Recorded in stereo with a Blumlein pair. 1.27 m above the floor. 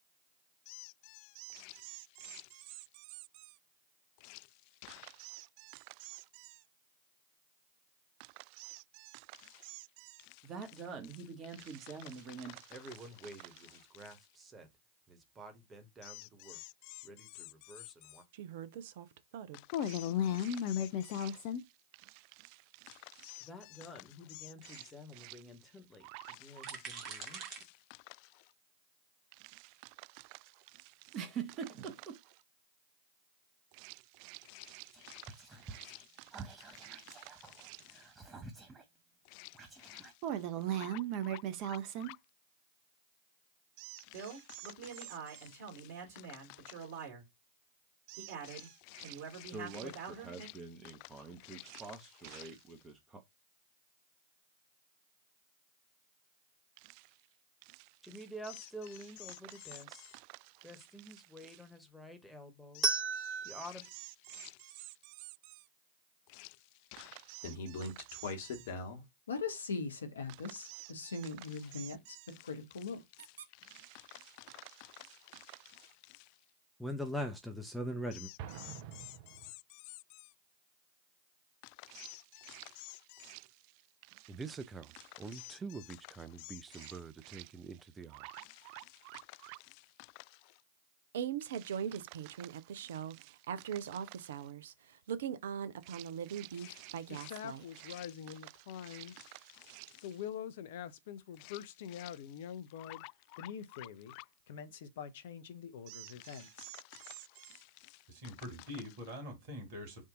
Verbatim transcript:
That done, he began to examine the ring and... Everyone waited with his grasp set and his body bent down to the work, ready to reverse and watch. She heard the soft thud of... Poor little lamb, murmured Miss Allison. That done, he began to examine the ring intently, as Nero had been doing. Poor little lamb, murmured Miss Allison. Bill, look me in the eye and tell me man to man that you're a liar. He added, can you ever be so happy without her? Has been inclined to expostulate with his co- Jimmy Dale still leaned over the desk, resting his weight on his right elbow. The autumn. Then he blinked twice at Dal. Let us see, said Apis, assuming he advanced a critical look. When the last of the Southern Regiment... In this account, only two of each kind of beast and bird are taken into the eye. Ames had joined his patron at the show after his office hours, looking on upon the living beast by gaslight. The sap was rising in the pines. The willows and aspens were bursting out in young bud. The new theory commences by changing the order of events. They seem pretty deep, but I don't think there's a...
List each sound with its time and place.
10.4 s a woman speaking: 30° right, 1.1 m
12.7 s a man speaking: 20° right, 1.3 m
18.3 s a woman speaking: 50° right, 0.6 m
19.7 s a woman speaking: 45° left, 0.5 m
23.4 s a woman speaking: 15° left, 1.2 m
26.6 s a rattle: 35° right, 1.3 m
31.1 s a giggle: 35° right, 0.9 m
34.9 s whispering: 15° right, 0.7 m
40.2 s a woman speaking: 40° right, 0.9 m
44.1 s a man speaking: 50° right, 2.0 m
49.5 s a man speaking: 20° right, 0.8 m
58.0 s a woman speaking: 5° left, 1.2 m
62.8 s a bell: 20° right, 1.3 m
67.4 s a man speaking: 55° left, 1.2 m
69.3 s a woman speaking: 70° left, 1.0 m
73.2 s a squeak: 65° right, 0.6 m
76.8 s a man speaking: straight ahead, 0.7 m
78.4 s an explosion: 45° right, 0.6 m
84.3 s a man speaking: 15° right, 0.5 m
91.1 s a woman speaking: 60° right, 0.5 m
97.1 s a woman speaking: 55° left, 0.5 m
103.4 s a man speaking: 55° left, 0.7 m
108.1 s a man speaking: 50° right, 2 m